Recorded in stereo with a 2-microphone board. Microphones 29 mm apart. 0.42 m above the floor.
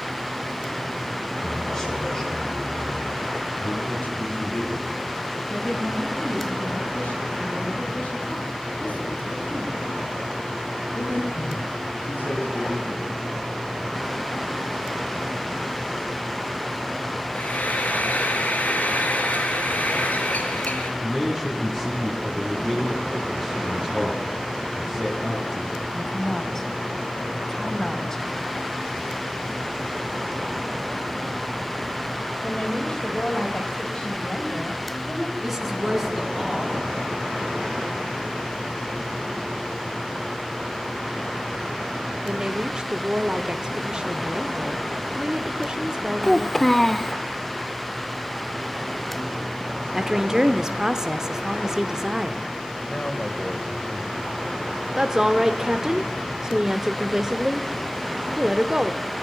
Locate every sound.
1.4 s a man speaking: 20° left (ahead or behind), 7 m
3.6 s a man speaking: 70° left (ahead or behind), 6 m
5.5 s a woman speaking: 65° left (ahead or behind), 5 m
10.9 s a man speaking: 85° left, 8 m
17.4 s frying: 75° left (ahead or behind), 4 m
21.0 s a man speaking: 10° left (ahead or behind), 7 m
25.9 s a woman speaking: 15° left (ahead or behind), 2.5 m
32.4 s a woman speaking: 40° left (ahead or behind), 2.5 m
35.4 s a woman speaking: 5° right (ahead or behind), 4.5 m
42.2 s a woman speaking: 30° right (ahead or behind), 1.0 m
46.2 s a child speaking: 10° left (ahead or behind), 0.6 m
49.9 s a woman speaking: 20° right (ahead or behind), 0.9 m
52.8 s a man speaking: 45° left (ahead or behind), 2.5 m
55.0 s a woman speaking: 20° right (ahead or behind), 1.0 m